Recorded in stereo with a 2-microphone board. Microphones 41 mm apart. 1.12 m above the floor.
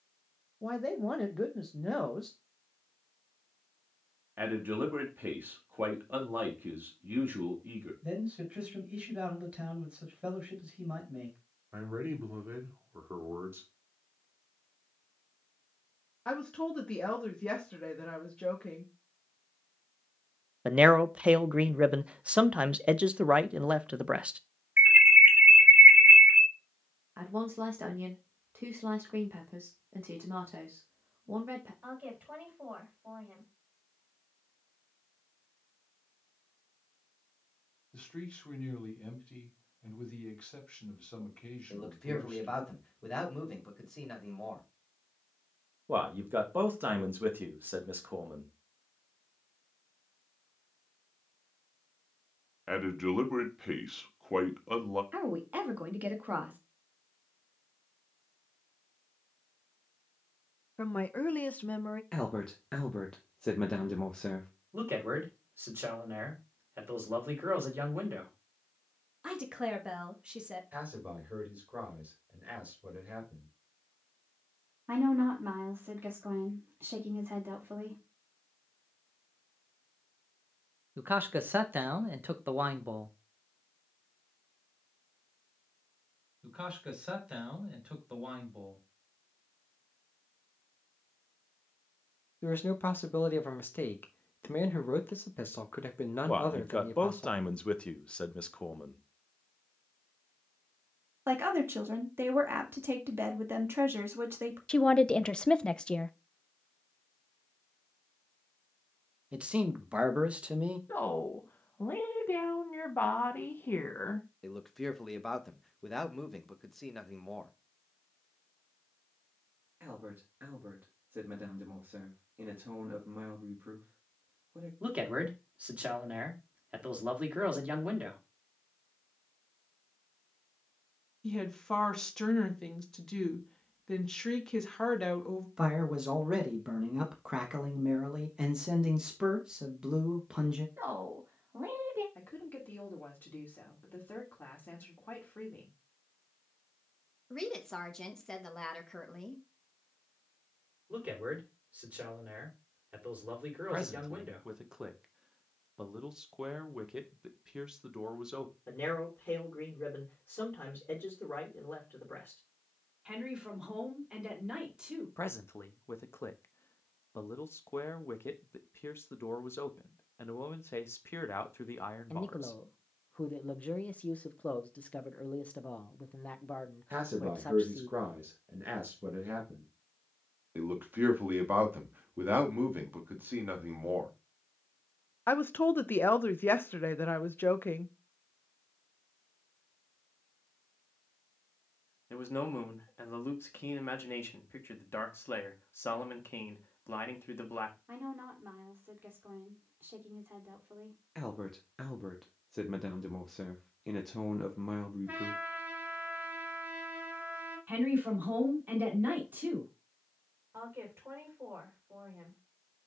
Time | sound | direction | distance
0.6 | a man speaking | centre (ahead or behind) | 0.8 m
4.4 | a man speaking | 60° right (ahead or behind) | 2.5 m
8.0 | a man speaking | 35° right (ahead or behind) | 4 m
11.7 | a man speaking | 70° right (ahead or behind) | 2 m
16.2 | a woman speaking | 25° left (ahead or behind) | 1.6 m
20.6 | a man speaking | 30° right (ahead or behind) | 0.5 m
24.8 | an alarm | 45° right (ahead or behind) | 1.8 m
27.2 | a woman speaking | 70° right (ahead or behind) | 1.5 m
31.8 | a woman speaking | 45° right (ahead or behind) | 4 m
37.9 | a man speaking | 25° left (ahead or behind) | 3 m
41.7 | a man speaking | 10° left (ahead or behind) | 3 m
45.9 | a man speaking | 60° right (ahead or behind) | 1.5 m
52.7 | a man speaking | 5° right (ahead or behind) | 1.3 m
55.1 | a woman speaking | 50° right (ahead or behind) | 1.5 m
60.8 | a woman speaking | 45° left (ahead or behind) | 0.7 m
62.1 | a man speaking | 20° left (ahead or behind) | 1.2 m
64.7 | a man speaking | 75° right (ahead or behind) | 3 m
69.2 | a woman speaking | 30° right (ahead or behind) | 1.6 m
70.7 | a man speaking | 45° right (ahead or behind) | 4 m
74.9 | a woman speaking | 65° right (ahead or behind) | 2.5 m
81.0 | a man speaking | 55° right (ahead or behind) | 0.7 m
86.4 | a man speaking | 25° right (ahead or behind) | 3.5 m
92.4 | a man speaking | 60° left (ahead or behind) | 0.9 m
96.3 | a man speaking | 30° left (ahead or behind) | 0.9 m
101.3 | a woman speaking | 85° right | 1.6 m
104.7 | a woman speaking | 25° left (ahead or behind) | 0.6 m
109.3 | a man speaking | 35° right (ahead or behind) | 1.2 m
110.9 | a woman speaking | 55° left (ahead or behind) | 1.1 m
114.4 | a man speaking | 5° left (ahead or behind) | 1.0 m
119.8 | a man speaking | 65° right (ahead or behind) | 2.5 m
124.8 | a man speaking | 30° right (ahead or behind) | 1.9 m
131.2 | a woman speaking | 15° left (ahead or behind) | 1.4 m
135.6 | a man speaking | 25° right (ahead or behind) | 1.1 m
140.8 | a woman speaking | 90° right | 2 m
142.2 | a woman speaking | 55° left (ahead or behind) | 2.5 m
147.3 | a woman speaking | 15° left (ahead or behind) | 1.6 m
150.9 | a man speaking | 40° right (ahead or behind) | 4 m
153.7 | a man speaking | 15° right (ahead or behind) | 1.2 m
158.7 | a man speaking | 55° left (ahead or behind) | 3 m
163.1 | a woman speaking | 25° right (ahead or behind) | 3.5 m
165.2 | a man speaking | 90° left | 0.9 m
172.1 | a man speaking | 35° left (ahead or behind) | 0.9 m
176.9 | a man speaking | 65° right (ahead or behind) | 1.4 m
180.6 | a man speaking | 60° right (ahead or behind) | 1.5 m
185.3 | a woman speaking | 60° left (ahead or behind) | 0.6 m
192.1 | a man speaking | 85° left | 1.5 m
197.9 | a woman speaking | 60° right (ahead or behind) | 2.5 m
201.2 | a man speaking | 5° left (ahead or behind) | 1.0 m
205.1 | a trumpet | 45° right (ahead or behind) | 4 m
207.7 | a woman speaking | 55° right (ahead or behind) | 2.5 m
210.5 | a woman speaking | 85° right | 3.5 m